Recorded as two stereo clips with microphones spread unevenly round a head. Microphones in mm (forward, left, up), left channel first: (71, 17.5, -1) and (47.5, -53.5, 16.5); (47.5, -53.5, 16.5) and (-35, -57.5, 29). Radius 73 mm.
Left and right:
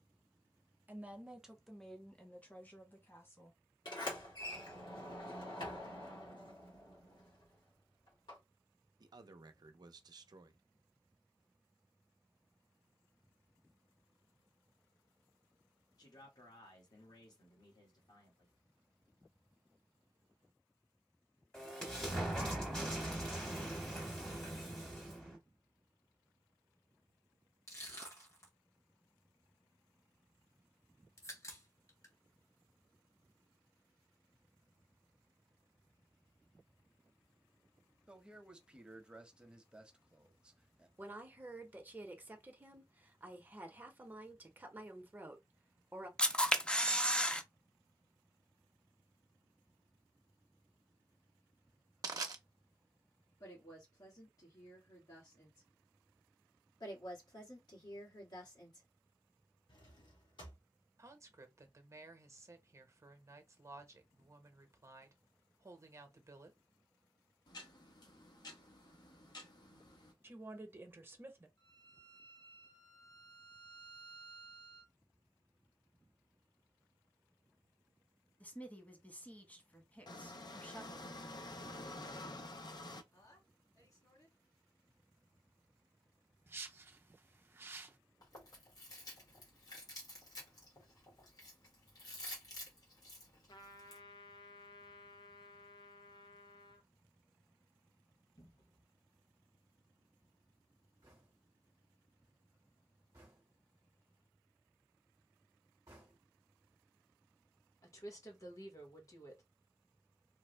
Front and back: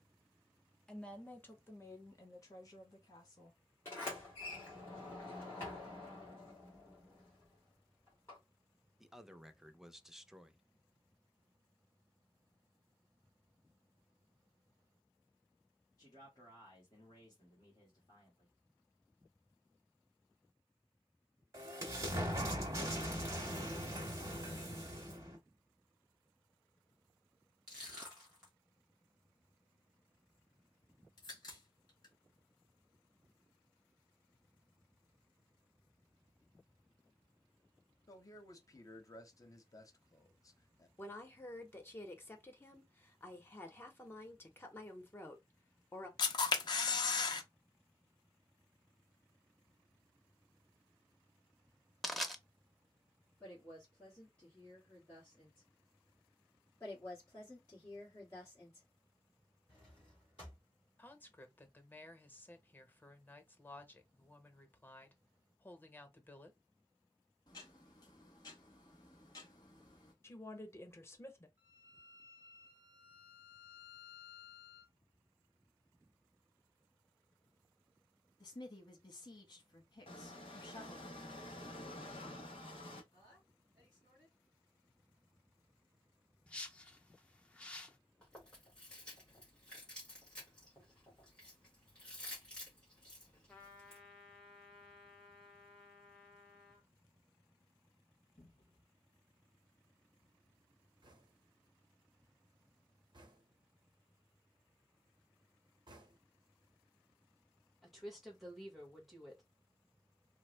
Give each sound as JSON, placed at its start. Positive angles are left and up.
{"t": 0.9, "sound": "a woman speaking", "azimuth_deg": -50, "distance_m": 0.9}
{"t": 3.9, "sound": "a sliding door", "azimuth_deg": 70, "distance_m": 1.9}
{"t": 9.0, "sound": "a man speaking", "azimuth_deg": -85, "distance_m": 0.6}
{"t": 16.0, "sound": "a man speaking", "azimuth_deg": 55, "distance_m": 1.5}
{"t": 21.5, "sound": "an explosion", "azimuth_deg": 165, "distance_m": 0.9}
{"t": 27.7, "sound": "crushing", "azimuth_deg": 95, "distance_m": 1.4}
{"t": 31.2, "sound": "a crack", "azimuth_deg": 35, "distance_m": 1.7}
{"t": 38.1, "sound": "a man speaking", "azimuth_deg": -25, "distance_m": 1.0}
{"t": 41.0, "sound": "a woman speaking", "azimuth_deg": -40, "distance_m": 0.9}
{"t": 46.2, "sound": "a camera shutter", "azimuth_deg": -15, "distance_m": 0.5}
{"t": 52.0, "sound": "crushing", "azimuth_deg": -90, "distance_m": 0.7}
{"t": 53.4, "sound": "a woman speaking", "azimuth_deg": 70, "distance_m": 1.5}
{"t": 56.8, "sound": "a woman speaking", "azimuth_deg": 65, "distance_m": 1.6}
{"t": 59.7, "sound": "a drawer", "azimuth_deg": 60, "distance_m": 2.0}
{"t": 61.0, "sound": "a woman speaking", "azimuth_deg": -55, "distance_m": 1.0}
{"t": 67.5, "sound": "ticking", "azimuth_deg": 55, "distance_m": 0.9}
{"t": 70.2, "sound": "a woman speaking", "azimuth_deg": -45, "distance_m": 0.9}
{"t": 71.6, "sound": "a violin", "azimuth_deg": 75, "distance_m": 1.8}
{"t": 78.4, "sound": "a woman speaking", "azimuth_deg": 10, "distance_m": 1.2}
{"t": 80.1, "sound": "a squeak", "azimuth_deg": 45, "distance_m": 0.6}
{"t": 83.1, "sound": "a woman speaking", "azimuth_deg": 45, "distance_m": 2.5}
{"t": 86.5, "sound": "a whoosh", "azimuth_deg": -75, "distance_m": 0.6}
{"t": 88.2, "sound": "chewing", "azimuth_deg": 80, "distance_m": 1.6}
{"t": 93.5, "sound": "a trumpet", "azimuth_deg": 80, "distance_m": 0.5}
{"t": 98.4, "sound": "a cupboard door", "azimuth_deg": 45, "distance_m": 1.9}
{"t": 101.0, "sound": "knocking", "azimuth_deg": -165, "distance_m": 0.9}
{"t": 107.8, "sound": "a woman speaking", "azimuth_deg": 90, "distance_m": 1.3}